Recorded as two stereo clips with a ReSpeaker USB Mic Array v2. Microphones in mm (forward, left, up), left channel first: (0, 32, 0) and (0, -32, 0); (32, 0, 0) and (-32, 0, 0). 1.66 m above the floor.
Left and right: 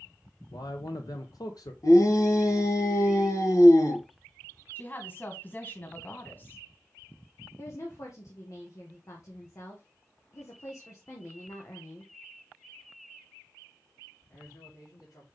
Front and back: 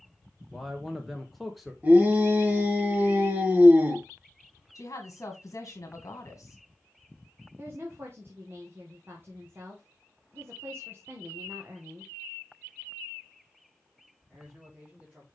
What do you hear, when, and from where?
0.5 s a man speaking: 90° left, 1.0 m
1.8 s a shout: 115° left, 2.5 m
4.8 s a woman speaking: 30° left, 1.7 m
7.6 s a woman speaking: 125° left, 1.6 m
14.3 s a man speaking: 115° left, 3.5 m